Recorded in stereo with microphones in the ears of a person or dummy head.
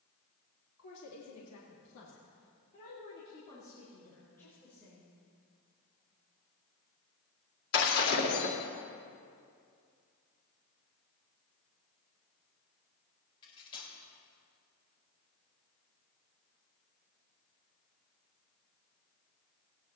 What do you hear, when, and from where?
0.8 s a woman speaking: 80° left, 2.5 m; by 5.1 s 5° left (ahead or behind), 4.5 m
7.7 s breaking glass: 65° left (ahead or behind), 2 m
13.4 s cutlery clinking: 25° left (ahead or behind), 3 m